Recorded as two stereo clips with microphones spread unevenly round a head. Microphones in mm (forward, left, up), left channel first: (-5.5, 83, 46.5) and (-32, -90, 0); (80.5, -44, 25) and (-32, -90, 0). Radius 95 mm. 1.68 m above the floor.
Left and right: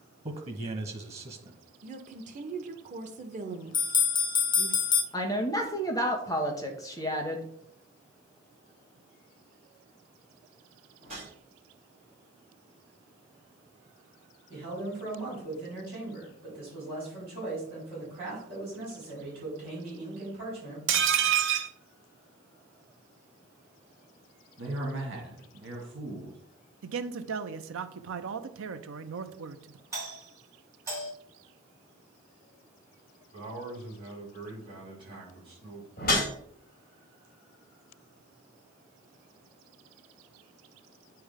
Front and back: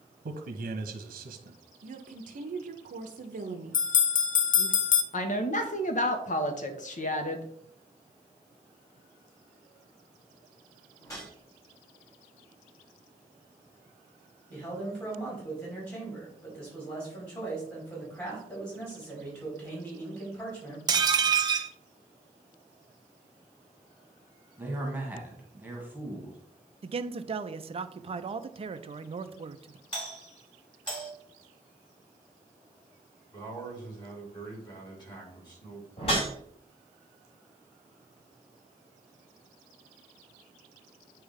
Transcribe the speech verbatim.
Hook began as his assistant. You have continued your course of villainy. You... I know nothing about politics, she added. She held him for a month within her chamber, but this was less from choice than for the craft that was necessary to obtain the ink and parchment. They are mad. They are fools. The Gens of Delius had occupied all the territory northward. But ours has had a very bad attack with snow.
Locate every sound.
0.2 s a man speaking: 160° right, 1.0 m
1.8 s a woman speaking: 150° right, 0.8 m
3.7 s a bell: 10° left, 0.7 m
5.1 s a woman speaking: 10° left, 1.3 m
11.0 s a whoosh: 40° right, 4 m
14.5 s a man speaking: 40° right, 4.5 m
20.9 s dishes clattering: 100° right, 0.9 m
24.6 s a man speaking: 80° right, 1.9 m
26.8 s a man speaking: 115° right, 0.7 m
29.9 s a doorbell: 25° right, 4.5 m
33.3 s a man speaking: 35° right, 5 m
36.0 s a whoosh: 65° left, 1.7 m